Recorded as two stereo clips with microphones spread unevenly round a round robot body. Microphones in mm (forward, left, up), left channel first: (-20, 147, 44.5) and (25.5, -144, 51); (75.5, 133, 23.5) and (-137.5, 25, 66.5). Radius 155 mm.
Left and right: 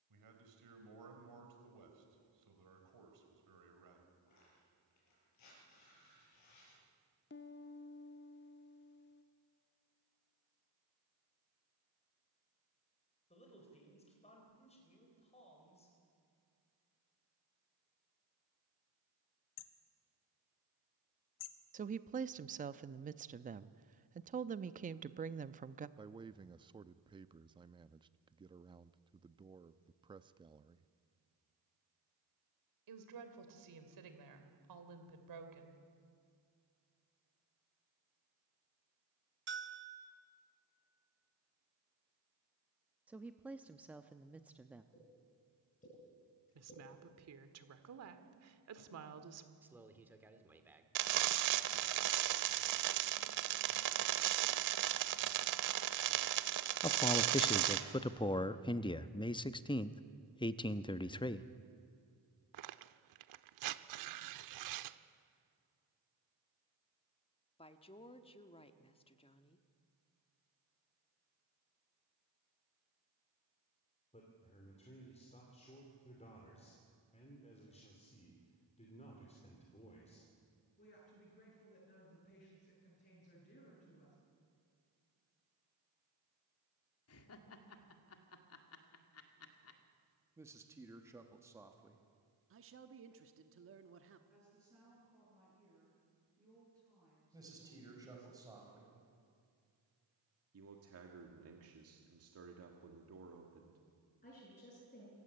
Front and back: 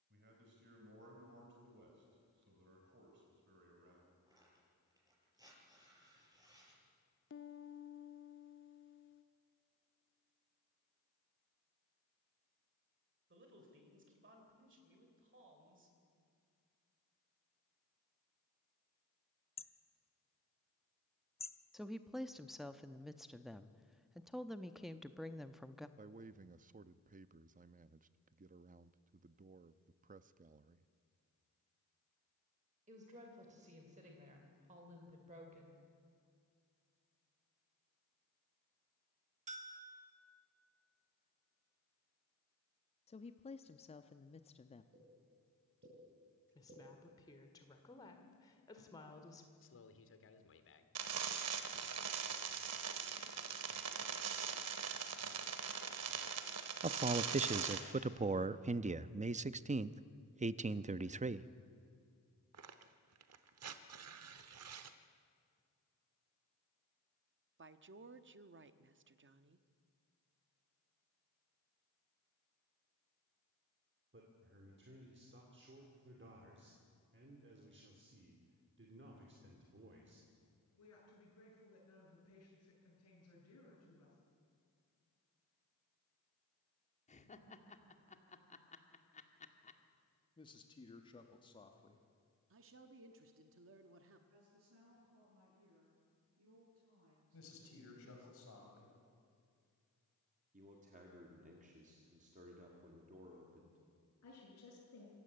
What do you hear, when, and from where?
0.1 s a man speaking: 100° right, 3.5 m
4.3 s tearing paper: 135° left, 7 m
7.3 s a piano: 50° left, 1.1 m
13.3 s a man speaking: 170° left, 4 m
19.6 s hammering: 95° left, 1.0 m
21.7 s a woman speaking: 45° right, 0.6 m
26.0 s a man speaking: 130° right, 0.5 m
32.9 s a woman speaking: 85° right, 2.5 m
39.5 s a bell: 95° right, 1.3 m
43.1 s a woman speaking: 5° left, 0.6 m
44.9 s a pop: 165° left, 9.5 m
46.5 s a woman speaking: 45° right, 1.6 m
49.6 s a man speaking: 5° left, 1.7 m
51.0 s frying: 110° right, 0.9 m
56.8 s a man speaking: 155° left, 0.6 m
62.5 s tearing paper: 110° right, 0.6 m
67.6 s a woman speaking: 165° left, 1.0 m
74.1 s a man speaking: 165° left, 2.5 m
80.8 s a woman speaking: 35° left, 6.5 m
87.1 s laughter: 75° left, 1.9 m
90.4 s a man speaking: 5° right, 1.2 m
92.5 s a man speaking: 120° right, 1.1 m
94.3 s a woman speaking: 160° right, 9 m
97.3 s a man speaking: 5° right, 4.5 m
100.5 s a man speaking: 90° right, 1.7 m
104.2 s a woman speaking: 35° left, 7.5 m